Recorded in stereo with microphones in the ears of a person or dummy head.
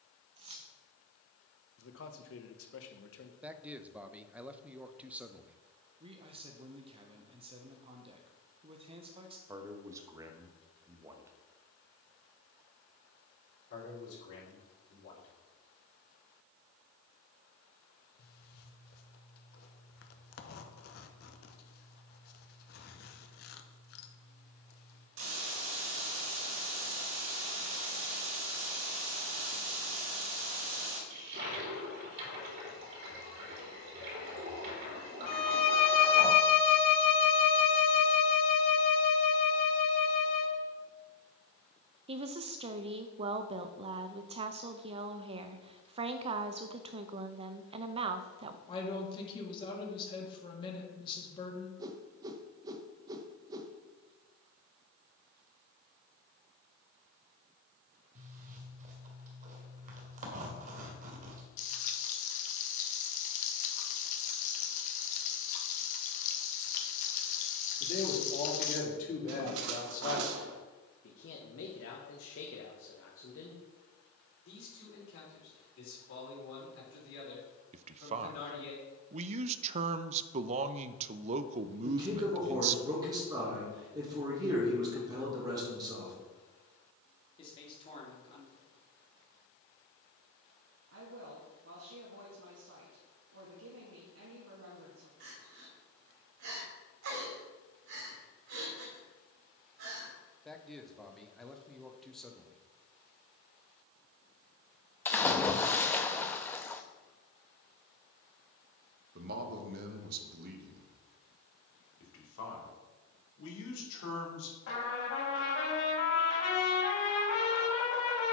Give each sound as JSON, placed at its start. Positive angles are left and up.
{"t": 0.4, "sound": "keys jangling", "side_deg": -30, "distance_m": 1.2}
{"t": 1.8, "sound": "a man speaking", "side_deg": 70, "distance_m": 1.0}
{"t": 3.4, "sound": "a man speaking", "side_deg": -10, "distance_m": 0.5}
{"t": 6.0, "sound": "a man speaking", "side_deg": -25, "distance_m": 0.7}
{"t": 9.5, "sound": "a man speaking", "side_deg": -20, "distance_m": 1.0}
{"t": 13.7, "sound": "a man speaking", "side_deg": 80, "distance_m": 4.0}
{"t": 18.2, "sound": "a zipper", "side_deg": 55, "distance_m": 0.9}
{"t": 25.2, "sound": "a hiss", "side_deg": -70, "distance_m": 2.5}
{"t": 31.1, "sound": "a toilet flushing", "side_deg": -60, "distance_m": 4.0}
{"t": 35.3, "sound": "a violin", "side_deg": 35, "distance_m": 1.4}
{"t": 42.1, "sound": "a woman speaking", "side_deg": -30, "distance_m": 0.7}
{"t": 48.7, "sound": "a woman speaking", "side_deg": 30, "distance_m": 2.0}
{"t": 51.8, "sound": "a whoosh", "side_deg": -25, "distance_m": 0.6}
{"t": 58.1, "sound": "a zipper", "side_deg": -45, "distance_m": 1.7}
{"t": 61.6, "sound": "frying", "side_deg": 45, "distance_m": 1.2}
{"t": 67.8, "sound": "a man speaking", "side_deg": 45, "distance_m": 2.5}
{"t": 69.3, "sound": "a splash", "side_deg": -80, "distance_m": 0.8}
{"t": 71.0, "sound": "a man speaking", "side_deg": 70, "distance_m": 1.3}
{"t": 74.5, "sound": "a man speaking", "side_deg": 75, "distance_m": 3.5}
{"t": 77.7, "sound": "a man speaking", "side_deg": -40, "distance_m": 0.5}
{"t": 81.8, "sound": "a man speaking", "side_deg": -25, "distance_m": 1.6}
{"t": 87.4, "sound": "a man speaking", "side_deg": 30, "distance_m": 2.5}
{"t": 90.9, "sound": "a woman speaking", "side_deg": -75, "distance_m": 1.8}
{"t": 95.2, "sound": "crying", "side_deg": -65, "distance_m": 3.0}
{"t": 100.5, "sound": "a man speaking", "side_deg": 5, "distance_m": 0.8}
{"t": 105.0, "sound": "a splash", "side_deg": 10, "distance_m": 0.6}
{"t": 109.2, "sound": "a man speaking", "side_deg": -55, "distance_m": 1.1}
{"t": 112.0, "sound": "a man speaking", "side_deg": 80, "distance_m": 2.5}
{"t": 114.7, "sound": "a trumpet", "side_deg": 80, "distance_m": 4.0}